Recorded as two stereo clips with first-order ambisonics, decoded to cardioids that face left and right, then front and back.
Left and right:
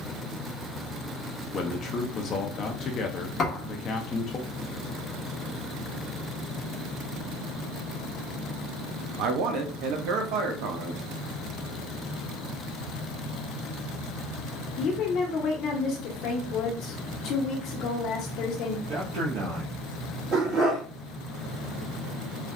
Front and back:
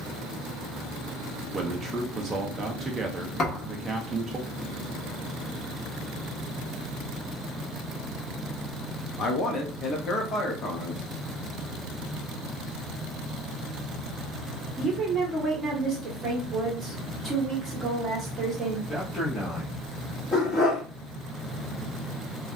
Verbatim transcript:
When the troop was all got together, the captain told them, I won it in a pair of fire tongs. You remember waiting on Mister Frank Woods two weeks ago last Thursday? Chapter nine.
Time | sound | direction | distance
1.5 | a man speaking | 115° left | 0.6 m
3.4 | a thud | 40° left | 1.3 m
9.2 | a man speaking | 60° right | 0.8 m
14.8 | a woman speaking | 115° left | 1.0 m
18.9 | a man speaking | 80° right | 0.8 m
20.3 | a dog barking | 70° right | 1.5 m